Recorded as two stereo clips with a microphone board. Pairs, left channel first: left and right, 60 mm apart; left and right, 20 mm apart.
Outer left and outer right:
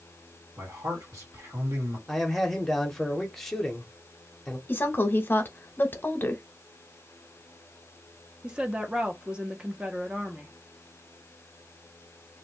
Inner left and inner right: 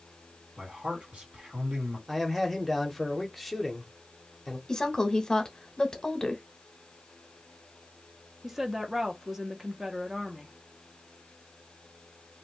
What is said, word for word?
My heart was pounding. I have had him down for a week's shooting. And his uncle, he thought, looked older. He said that Ralph was in the Confederate Army.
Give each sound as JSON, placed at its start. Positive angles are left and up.
{"t": 0.6, "sound": "a man speaking", "side_deg": -60, "distance_m": 1.8}
{"t": 2.1, "sound": "a man speaking", "side_deg": 5, "distance_m": 0.8}
{"t": 4.7, "sound": "a woman speaking", "side_deg": 35, "distance_m": 0.7}
{"t": 8.4, "sound": "a woman speaking", "side_deg": -20, "distance_m": 0.6}